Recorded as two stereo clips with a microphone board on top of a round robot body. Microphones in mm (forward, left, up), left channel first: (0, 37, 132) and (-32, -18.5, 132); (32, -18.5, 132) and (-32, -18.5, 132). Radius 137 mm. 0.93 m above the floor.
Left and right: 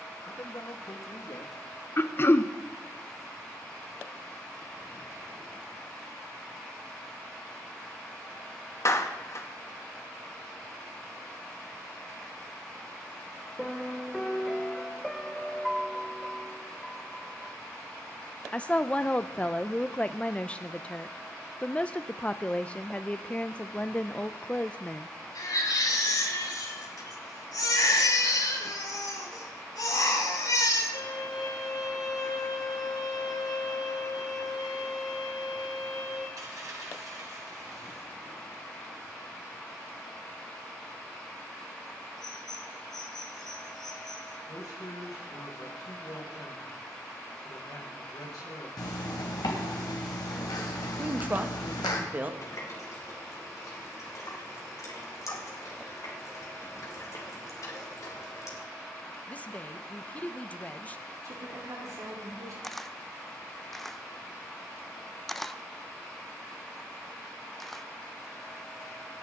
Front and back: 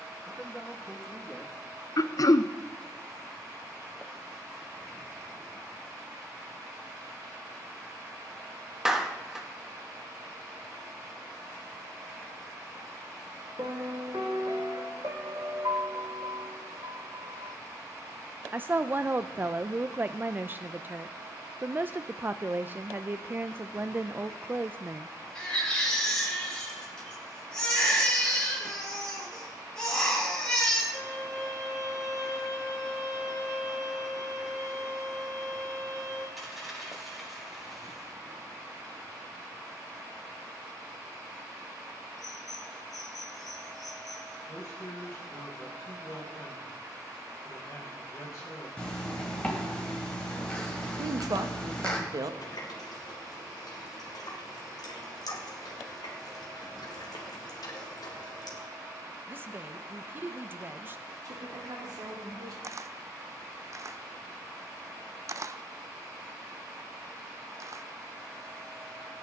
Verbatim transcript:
I saw one old fellow who looked like my notion of a Turk, but most of the population had the appearance of London old clothes men. Oysters were but too well tempered for the men of red soil. Queen's Boston was built. This bay, repeatedly dredged to overcome Selden heat.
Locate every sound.
0.2 s a man speaking: 100° left, 1.7 m; by 1.5 s 80° left, 1.8 m
2.0 s throat clearing: 10° left, 0.8 m
8.8 s a clap: 100° left, 1.7 m
13.6 s a piano: 145° left, 0.7 m
18.5 s a woman speaking: 130° left, 0.6 m
25.4 s a baby crying: 80° left, 6.5 m
30.9 s a violin: 85° left, 9 m
36.4 s a dropped coin: 90° right, 7.5 m
42.2 s a bird: 35° left, 1.8 m
44.5 s a man speaking: 40° left, 4.5 m
48.8 s a zipper: 75° left, 2.5 m
51.0 s a woman speaking: straight behind, 1.7 m
52.4 s a running tap: 20° left, 2.5 m
59.3 s a woman speaking: 125° left, 1.0 m
61.2 s a woman speaking: 155° right, 2.5 m
62.6 s a camera shutter: 145° left, 0.7 m